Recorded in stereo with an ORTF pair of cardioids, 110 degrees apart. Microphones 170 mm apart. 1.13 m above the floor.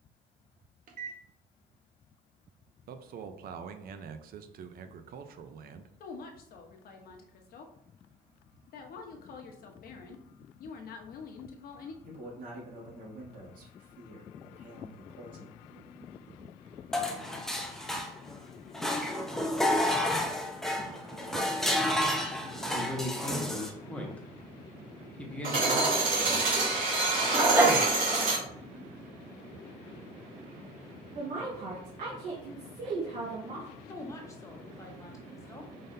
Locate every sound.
0.9 s a microwave: 55° right, 1.0 m
2.9 s a man speaking: 60° right, 0.7 m
6.0 s a woman speaking: 60° left, 1.1 m
12.0 s a man speaking: 55° right, 2.5 m
16.9 s dishes clattering: 5° left, 0.7 m
22.7 s a man speaking: 10° left, 1.4 m
25.4 s hammering: 55° right, 2.5 m
27.4 s a sneeze: 15° right, 2 m
31.1 s a woman speaking: 60° right, 1.4 m
33.9 s a woman speaking: 20° left, 1.2 m